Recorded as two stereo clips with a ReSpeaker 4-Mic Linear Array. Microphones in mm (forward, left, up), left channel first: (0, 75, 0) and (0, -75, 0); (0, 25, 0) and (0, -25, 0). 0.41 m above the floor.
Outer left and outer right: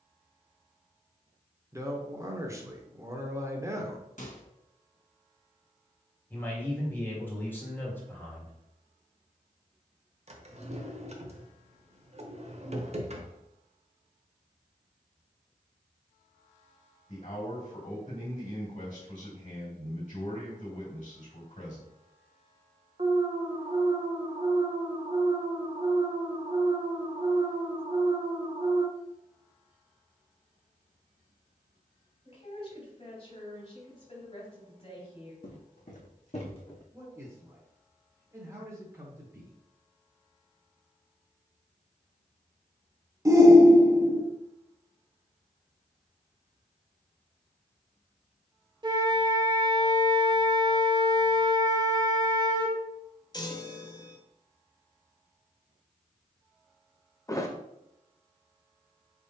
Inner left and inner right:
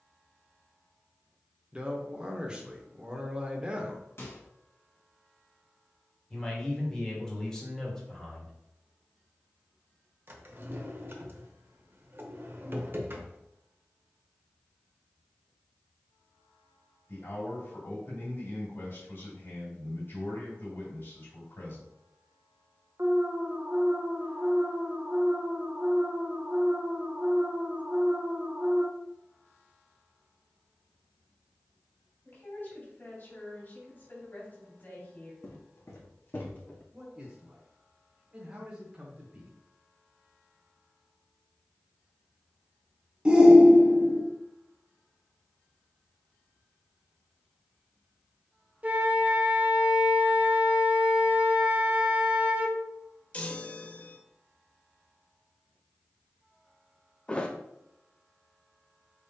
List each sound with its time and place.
1.7 s a man speaking: 20° right (ahead or behind), 0.7 m
4.2 s a microwave: 60° left (ahead or behind), 1.3 m
6.3 s a man speaking: 15° left (ahead or behind), 1.4 m
10.3 s a drawer: 45° right (ahead or behind), 0.7 m
17.1 s a man speaking: 55° left (ahead or behind), 2 m
23.0 s an alarm: 35° right (ahead or behind), 0.6 m
32.2 s a woman speaking: 45° left (ahead or behind), 2.5 m
35.4 s footsteps: 65° left (ahead or behind), 1.5 m; by 36.8 s 30° left (ahead or behind), 1.1 m
36.9 s a man speaking: 20° right (ahead or behind), 0.9 m
43.2 s a shout: 20° right (ahead or behind), 0.7 m
48.8 s a flute: 30° right (ahead or behind), 0.7 m
53.3 s a chime: 25° left (ahead or behind), 0.6 m
57.3 s a thud: 25° left (ahead or behind), 0.5 m